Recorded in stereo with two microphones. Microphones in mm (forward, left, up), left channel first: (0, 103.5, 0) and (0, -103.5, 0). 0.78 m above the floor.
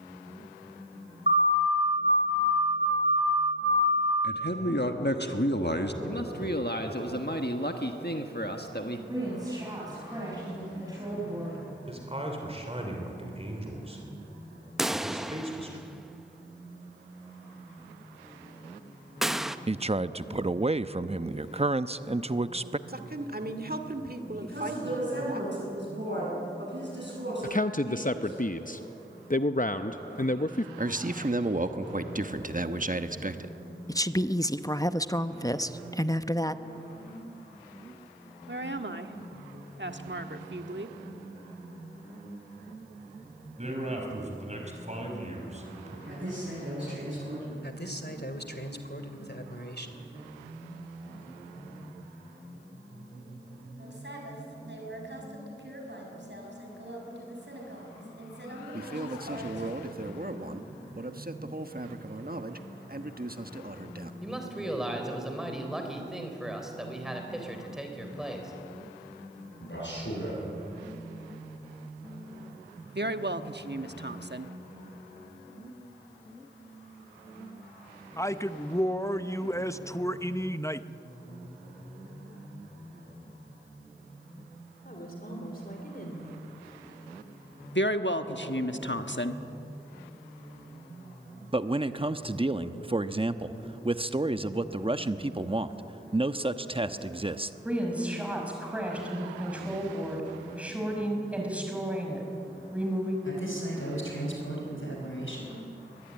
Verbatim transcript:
And Henriot next realized... We must realize it was a mighty lucky thing for us that we... Prince shouts courage into the control board. His eyes were shining like an angel's. His face was... He tried to put away from him the occurrence and to expect... Second, I mean, helping people and fighting... I counted the separate beads. They were round, and there were few. I received from them a welcome quite different to that which I had expected. It should be easy, for I have a strong fist, and after that... Where am I? Asked Margaret feebly. Thereafter, for the next five years... At this sight I was transported. At this sight I was transported with admiration. On the Sabbath, they were accustomed to purify themselves and go up into the synagogues and sit on... We feel that such a world, if there were one, would upset the whole fabric of our knowledge and reduce us to utter doubt. You must realize it was a mighty lucky thing for us that we had a pitcher to take your place. Very well, continued Miss Thompson. I could roar you as twere any night. That was almost like an Indian. Very well, continued Miss Thompson. But when it comes to dealing, for example, with stories of what the Russian people want, no such test exists. Brian's shots crashed into the control board, shorting and destroying it, removing... At this site I was transported with admiration.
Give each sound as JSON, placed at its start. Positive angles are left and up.
{"t": 1.3, "sound": "a siren", "side_deg": 60, "distance_m": 9.0}
{"t": 4.2, "sound": "a man speaking", "side_deg": 60, "distance_m": 1.3}
{"t": 6.0, "sound": "a man speaking", "side_deg": 55, "distance_m": 1.4}
{"t": 9.1, "sound": "a woman speaking", "side_deg": -20, "distance_m": 5.5}
{"t": 11.9, "sound": "a man speaking", "side_deg": -30, "distance_m": 3.0}
{"t": 14.8, "sound": "a pop", "side_deg": 0, "distance_m": 0.7}
{"t": 19.7, "sound": "a man speaking", "side_deg": -30, "distance_m": 0.6}
{"t": 22.9, "sound": "a woman speaking", "side_deg": -50, "distance_m": 1.8}
{"t": 24.4, "sound": "a woman speaking", "side_deg": -65, "distance_m": 10.0}
{"t": 27.4, "sound": "a man speaking", "side_deg": 40, "distance_m": 0.6}
{"t": 30.8, "sound": "a man speaking", "side_deg": -45, "distance_m": 1.2}
{"t": 33.9, "sound": "a woman speaking", "side_deg": 15, "distance_m": 0.7}
{"t": 38.5, "sound": "a woman speaking", "side_deg": -65, "distance_m": 1.5}
{"t": 43.6, "sound": "a man speaking", "side_deg": -35, "distance_m": 4.5}
{"t": 46.1, "sound": "a man speaking", "side_deg": -60, "distance_m": 9.0}
{"t": 47.6, "sound": "a man speaking", "side_deg": 55, "distance_m": 2.5}
{"t": 53.8, "sound": "a woman speaking", "side_deg": -65, "distance_m": 6.0}
{"t": 58.7, "sound": "a man speaking", "side_deg": -50, "distance_m": 1.4}
{"t": 64.2, "sound": "a man speaking", "side_deg": 0, "distance_m": 4.0}
{"t": 69.6, "sound": "a man speaking", "side_deg": 65, "distance_m": 10.0}
{"t": 73.0, "sound": "a woman speaking", "side_deg": -60, "distance_m": 1.1}
{"t": 78.2, "sound": "a man speaking", "side_deg": 15, "distance_m": 0.6}
{"t": 84.8, "sound": "a woman speaking", "side_deg": 45, "distance_m": 3.5}
{"t": 87.8, "sound": "a woman speaking", "side_deg": 65, "distance_m": 1.3}
{"t": 91.5, "sound": "a man speaking", "side_deg": -25, "distance_m": 0.9}
{"t": 97.7, "sound": "a woman speaking", "side_deg": -5, "distance_m": 5.5}
{"t": 103.2, "sound": "a man speaking", "side_deg": 80, "distance_m": 5.5}